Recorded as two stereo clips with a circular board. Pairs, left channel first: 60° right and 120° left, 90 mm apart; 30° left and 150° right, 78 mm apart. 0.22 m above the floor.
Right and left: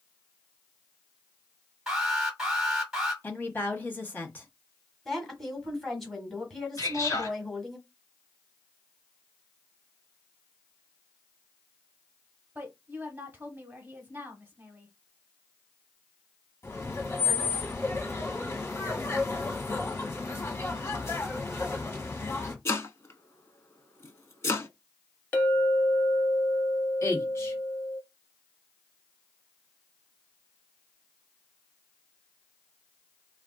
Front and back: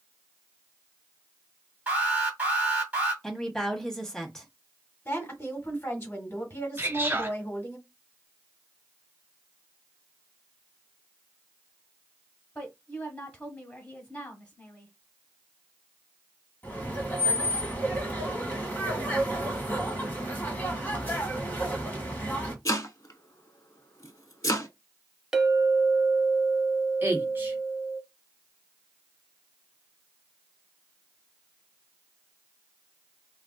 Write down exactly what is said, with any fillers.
Henry bowed his assent. Then, at the open French window, appeared a small boy holding a... But you have not told me where he is now, Miss Maylie. H.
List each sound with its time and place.
1.9 s an alarm: 160° right, 1.9 m
3.2 s a woman speaking: 45° right, 1.1 m
5.0 s a woman speaking: 20° left, 1.6 m
6.8 s a man speaking: 95° right, 1.9 m
12.6 s a woman speaking: 85° left, 1.1 m
16.6 s laughter: 25° right, 1.3 m
22.6 s chopping: 5° right, 0.5 m
25.3 s a clink: 85° right, 0.6 m
27.0 s a woman speaking: 100° right, 1.6 m